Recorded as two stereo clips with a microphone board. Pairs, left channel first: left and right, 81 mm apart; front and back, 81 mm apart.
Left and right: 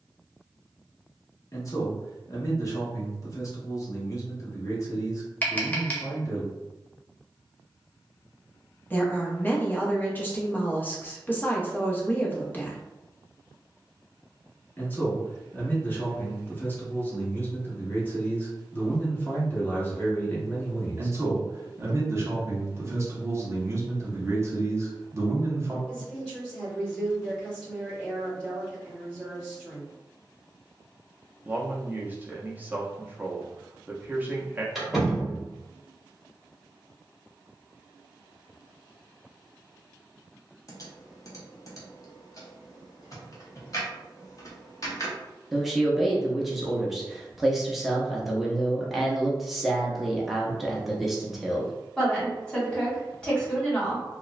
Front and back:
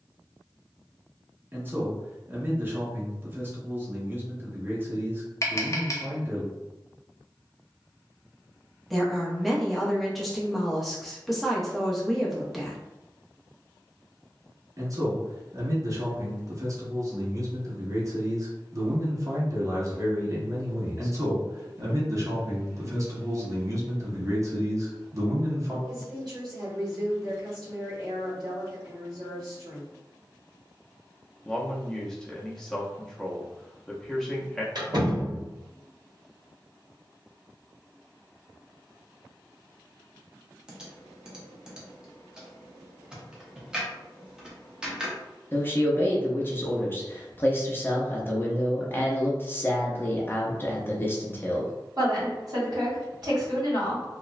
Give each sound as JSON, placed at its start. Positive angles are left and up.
{"t": 1.5, "sound": "a man speaking", "azimuth_deg": 120, "distance_m": 0.8}
{"t": 5.4, "sound": "tapping", "azimuth_deg": 25, "distance_m": 0.5}
{"t": 8.9, "sound": "a woman speaking", "azimuth_deg": 85, "distance_m": 0.6}
{"t": 14.8, "sound": "a man speaking", "azimuth_deg": 150, "distance_m": 0.9}
{"t": 21.0, "sound": "a man speaking", "azimuth_deg": -140, "distance_m": 0.9}
{"t": 25.9, "sound": "a woman speaking", "azimuth_deg": 170, "distance_m": 1.6}
{"t": 31.4, "sound": "a man speaking", "azimuth_deg": -70, "distance_m": 0.5}
{"t": 34.8, "sound": "a door slam", "azimuth_deg": -175, "distance_m": 1.1}
{"t": 40.7, "sound": "typing on a keyboard", "azimuth_deg": 100, "distance_m": 0.7}
{"t": 45.5, "sound": "a man speaking", "azimuth_deg": -5, "distance_m": 0.6}
{"t": 52.0, "sound": "a woman speaking", "azimuth_deg": 165, "distance_m": 1.6}